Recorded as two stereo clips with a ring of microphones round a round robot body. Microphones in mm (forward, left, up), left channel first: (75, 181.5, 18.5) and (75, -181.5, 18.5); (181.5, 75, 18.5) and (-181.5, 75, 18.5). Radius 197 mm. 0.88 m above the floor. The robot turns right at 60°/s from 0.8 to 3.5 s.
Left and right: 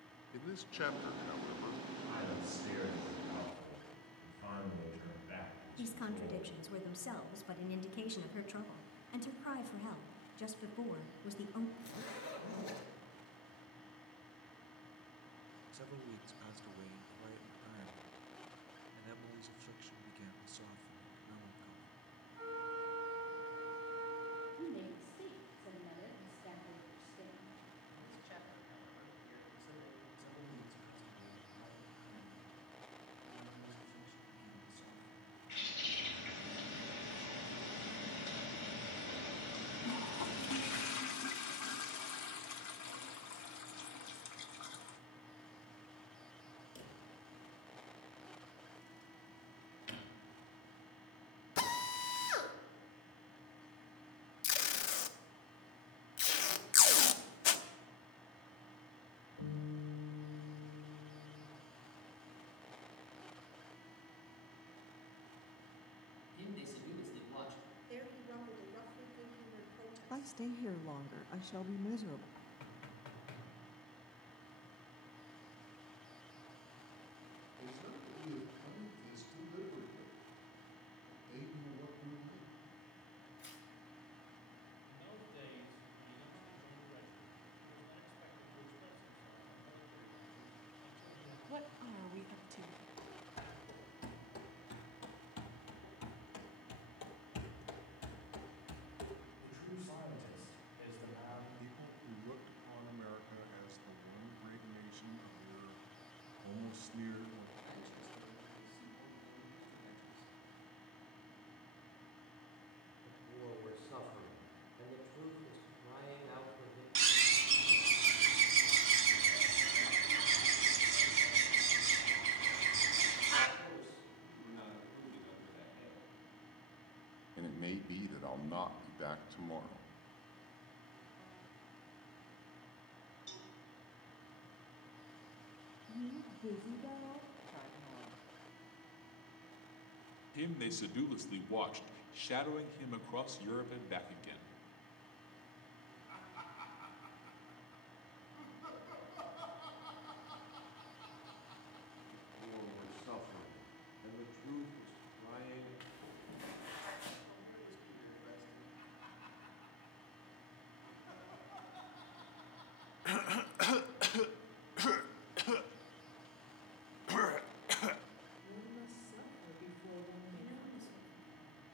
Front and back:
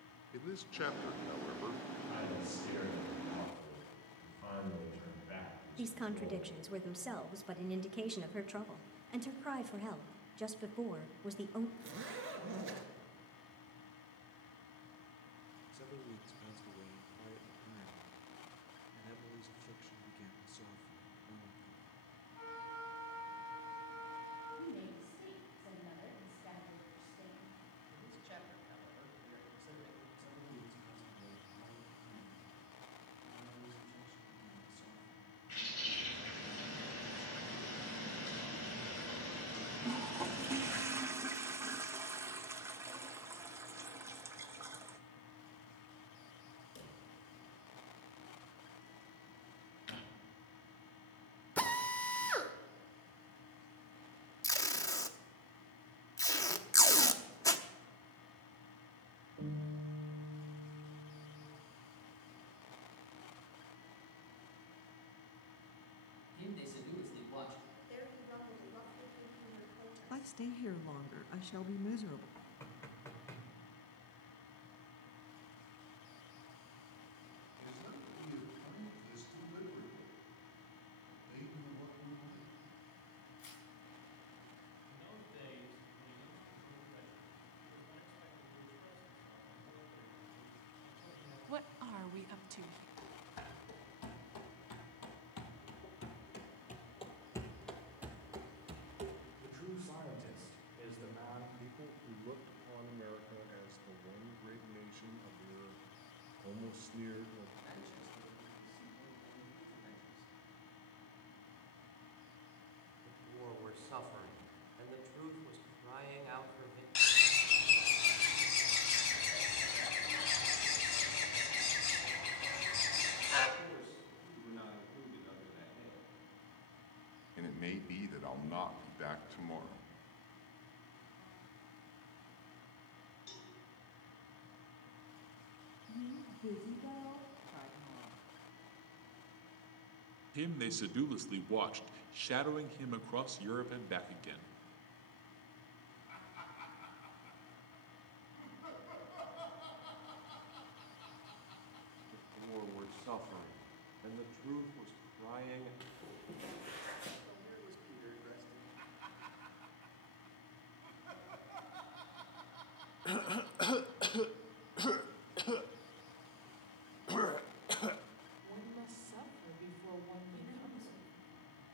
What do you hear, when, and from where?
0.3 s a man speaking: 45° left, 0.7 m; by 1.9 s 115° left, 0.7 m
2.0 s a man speaking: 65° right, 8 m; by 6.5 s 20° left, 8 m
5.8 s a woman speaking: 90° left, 1.1 m
11.8 s a zipper: 125° left, 3 m
15.7 s a man speaking: 55° right, 0.8 m
22.4 s a flute: 10° right, 6.5 m
24.6 s a woman speaking: 20° left, 2.5 m
27.9 s a man speaking: 105° left, 4.5 m
30.2 s a man speaking: 35° left, 4 m
35.5 s a bird: 50° left, 4.5 m
39.8 s a toilet flushing: 100° left, 0.9 m
46.8 s a drawer: 20° left, 3 m
51.6 s a drill: 85° left, 1.4 m
54.4 s tape being pulled: 80° left, 1.0 m
59.4 s a guitar: 125° left, 4 m
66.3 s a man speaking: 20° left, 6 m
67.9 s a woman speaking: 25° right, 4 m
70.1 s a woman speaking: 15° left, 0.5 m
72.3 s knocking: 85° left, 2.5 m
77.6 s a man speaking: 20° right, 5.5 m
83.4 s tearing paper: 30° left, 5 m
84.9 s a man speaking: 20° left, 3.5 m
91.5 s a woman speaking: 160° right, 0.6 m
93.0 s running footsteps: 15° left, 3 m; by 99.2 s 115° left, 2 m
99.4 s a man speaking: 95° left, 4 m
101.6 s a man speaking: 125° right, 0.8 m
107.6 s a man speaking: 15° left, 5 m
113.0 s a man speaking: 170° left, 3 m
117.0 s a bird: 35° right, 1.7 m
123.6 s a man speaking: 50° left, 6.5 m
127.4 s a man speaking: 10° left, 1.2 m
133.3 s a cowbell: 20° left, 3 m
135.9 s a woman speaking: 15° left, 1.3 m
140.3 s a man speaking: 130° left, 1.0 m
146.1 s laughter: 10° left, 7 m
152.1 s a man speaking: 145° left, 1.2 m
155.8 s footsteps: 80° left, 4.5 m; by 157.2 s 60° left, 4 m
157.3 s a man speaking: 125° left, 2 m
158.8 s laughter: 165° left, 2.5 m
163.1 s a cough: 75° left, 0.5 m
168.4 s a woman speaking: 155° left, 2.5 m
170.3 s a woman speaking: 20° left, 3.5 m